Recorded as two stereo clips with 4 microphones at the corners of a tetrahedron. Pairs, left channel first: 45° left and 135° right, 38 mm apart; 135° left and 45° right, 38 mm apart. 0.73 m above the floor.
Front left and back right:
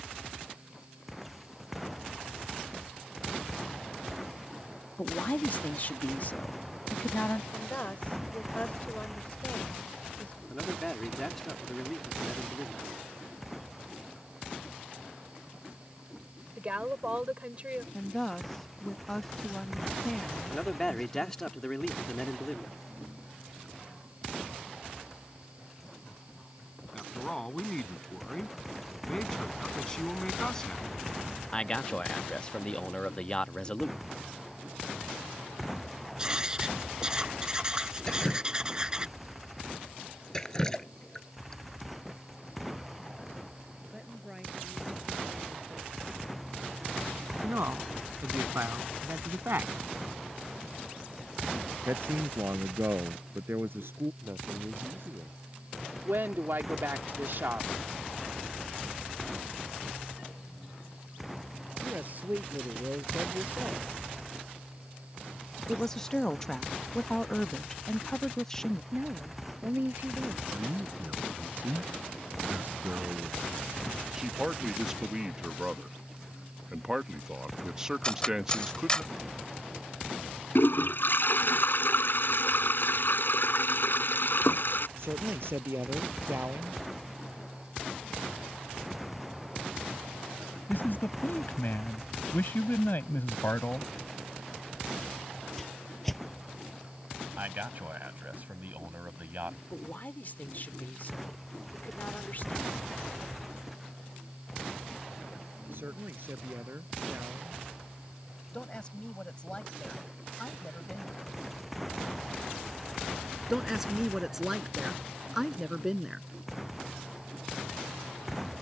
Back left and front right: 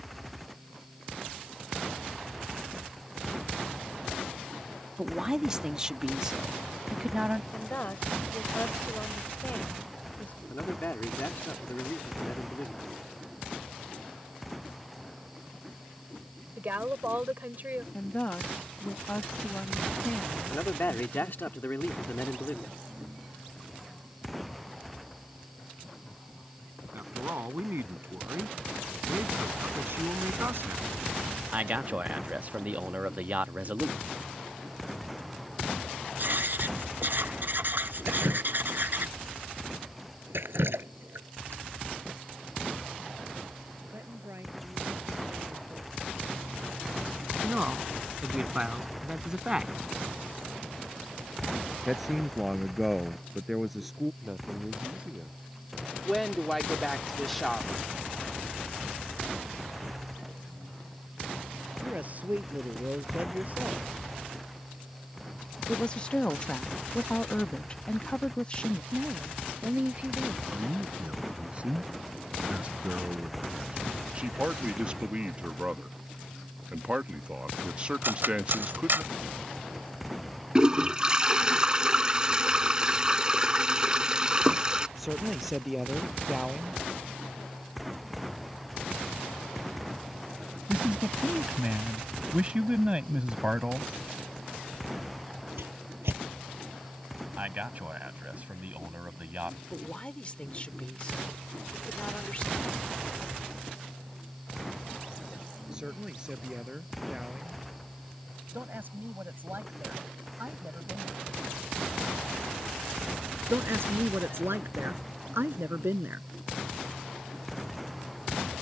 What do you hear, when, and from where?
5.0 s a man speaking: 20° left
7.5 s a woman speaking: 95° left
10.5 s a man speaking: 125° left
16.6 s a woman speaking: 85° right
17.9 s a woman speaking: 115° left
20.5 s a man speaking: 120° left
26.9 s a man speaking: 30° right
31.5 s a man speaking: 15° right
36.2 s writing: 70° right
38.1 s dripping: 30° right
43.9 s a woman speaking: 55° right
47.4 s a man speaking: 120° right
51.9 s a man speaking: 135° right
54.2 s a man speaking: 110° right
56.0 s a woman speaking: 140° right
61.8 s a man speaking: 95° right
65.7 s a woman speaking: 105° left
68.9 s a woman speaking: 100° right
70.5 s a man speaking: 105° right
74.2 s a man speaking: 75° right
78.0 s cutlery clinking: 20° right
80.5 s a toilet flushing: 20° left
85.0 s a man speaking: 135° right
90.7 s a man speaking: 15° left
95.6 s a whoosh: 40° right
97.4 s a man speaking: 95° right
99.7 s a man speaking: 80° left
105.7 s a man speaking: 115° right
108.5 s a woman speaking: 20° right
113.5 s a woman speaking: 60° right